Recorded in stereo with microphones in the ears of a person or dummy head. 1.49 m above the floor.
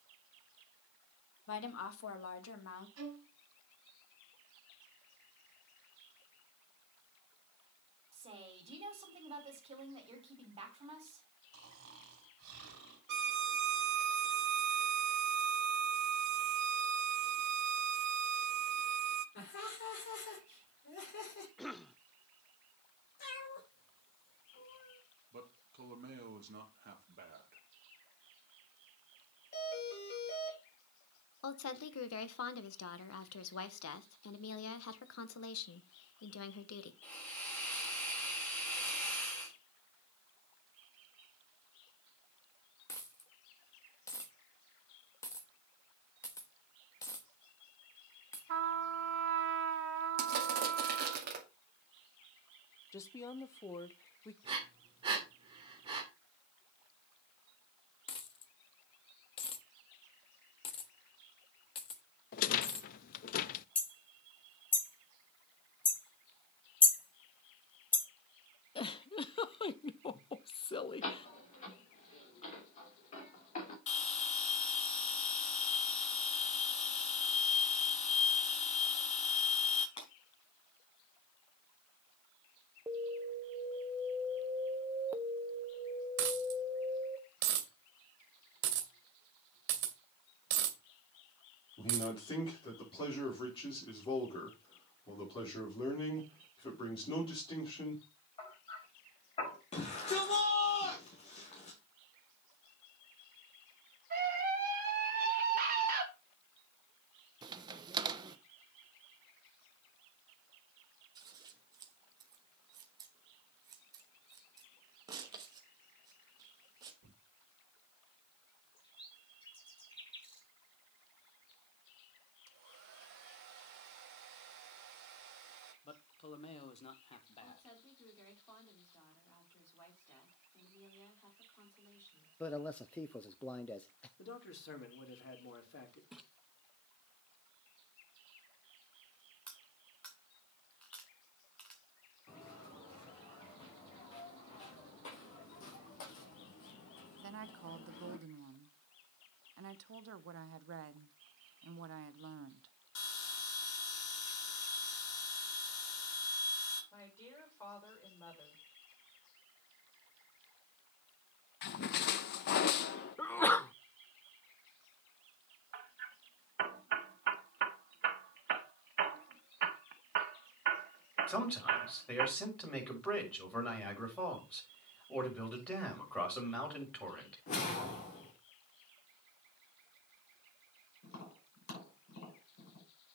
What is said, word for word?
Write him off for a larger amount. Say, do you know something about this killing that you're keeping back from us? But Ptolemy is not half bad. Old Sedley grew very fond of his daughter after his wife's death, and Amelia had her consolation in doing her duty. Just beyond the ford, we... I know, silly. We not think that the pleasure of riches is vulgar, while the pleasure of learning, if it brings no distinction... Come on! But Ptolemy is not half bad. Sedley grew very fond of his daughter after his wife's death, and Amelia had her consolation. But unless a thief was as blind as... The doctor's sermon would have had more effect. Then I called the Golden One, and I told her what I had read and what I had learned. My dear father and mother. Sometimes they are sent to make a bridge over Niagara Falls, or to build a dam across a mountain torrent.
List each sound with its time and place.
1.5 s a woman speaking: 75° left (ahead or behind), 1.7 m; by 2.9 s 70° left (ahead or behind), 2.0 m
3.0 s a violin: 85° right, 2.5 m
8.1 s a woman speaking: 40° right (ahead or behind), 3.5 m
11.5 s snoring: 85° right, 3.5 m
13.1 s a violin: 65° right (ahead or behind), 1.0 m
19.4 s laughter: 60° left (ahead or behind), 4.5 m
21.6 s a cough: 5° left (ahead or behind), 0.5 m
23.2 s a cat meowing: 50° left (ahead or behind), 4.5 m
25.3 s a man speaking: 55° right (ahead or behind), 2 m
29.5 s a doorbell: 50° left (ahead or behind), 4 m
31.4 s a woman speaking: 85° left, 1.1 m
37.0 s a hiss: 5° left (ahead or behind), 3.5 m
42.9 s a dropped coin: 15° left (ahead or behind), 1.1 m
48.5 s a trumpet: 65° right (ahead or behind), 3 m
50.2 s crushing: 50° right (ahead or behind), 2 m
52.9 s a woman speaking: 25° left (ahead or behind), 0.8 m
54.4 s breathing: 30° right (ahead or behind), 2 m
58.1 s a dropped coin: 35° left (ahead or behind), 1.1 m
62.3 s a rattle: 50° left (ahead or behind), 0.6 m
63.8 s hammering: 15° left (ahead or behind), 1.0 m
68.8 s a giggle: 25° left (ahead or behind), 0.6 m
71.0 s a door slam: 35° left (ahead or behind), 2.5 m
73.9 s a bell: 40° left (ahead or behind), 2.5 m
80.0 s breaking glass: 30° left (ahead or behind), 4 m
82.9 s an alarm: 5° right (ahead or behind), 0.8 m
86.2 s a dropped coin: 60° right (ahead or behind), 2.5 m
91.8 s a man speaking: 25° left (ahead or behind), 4.5 m
98.4 s hammering: 25° left (ahead or behind), 6 m
99.7 s a shout: 30° left (ahead or behind), 2.5 m
104.1 s a scream: 55° right (ahead or behind), 3 m
107.4 s a crack: 20° right (ahead or behind), 0.8 m
111.2 s scissors: 25° right (ahead or behind), 1.0 m
117.0 s tearing paper: 65° right (ahead or behind), 3.5 m
118.8 s a bird: 25° left (ahead or behind), 2 m
122.5 s a hair dryer: 65° right (ahead or behind), 1.7 m
125.8 s a man speaking: 30° left (ahead or behind), 1.5 m
127.4 s a woman speaking: 10° left (ahead or behind), 4.5 m
132.4 s a man speaking: 15° left (ahead or behind), 0.5 m
134.2 s a man speaking: 70° left (ahead or behind), 2.5 m
136.1 s a splash: 5° left (ahead or behind), 1.3 m
139.5 s cutlery clinking: 5° left (ahead or behind), 3 m
142.3 s footsteps: 20° left (ahead or behind), 4.5 m; by 148.2 s 60° left (ahead or behind), 3.5 m
147.2 s a woman speaking: 75° right (ahead or behind), 0.8 m
152.9 s a bell: 75° left (ahead or behind), 3.5 m
156.9 s a woman speaking: 15° left (ahead or behind), 4.5 m
161.6 s a splash: 50° left (ahead or behind), 0.8 m
163.2 s a sneeze: 10° left (ahead or behind), 0.6 m
165.7 s hammering: 50° right (ahead or behind), 1.3 m
171.3 s a man speaking: centre (ahead or behind), 5.5 m
177.5 s a whoosh: 40° left (ahead or behind), 2.5 m
181.0 s tapping: 55° left (ahead or behind), 6 m